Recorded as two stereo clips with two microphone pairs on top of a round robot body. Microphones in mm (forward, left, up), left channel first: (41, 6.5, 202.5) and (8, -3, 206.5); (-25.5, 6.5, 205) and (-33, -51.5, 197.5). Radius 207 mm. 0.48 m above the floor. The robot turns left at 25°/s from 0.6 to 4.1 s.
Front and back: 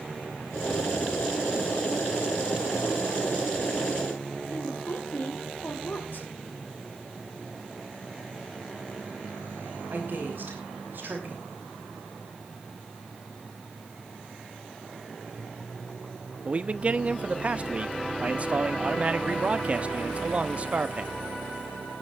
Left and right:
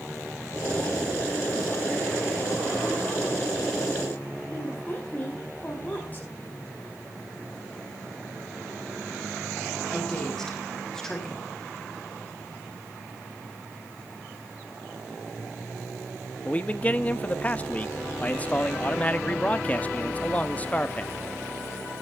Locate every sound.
4.5 s a woman speaking: 20° left, 2.5 m
9.9 s a woman speaking: 165° left, 4.5 m
16.4 s a man speaking: 150° left, 1.0 m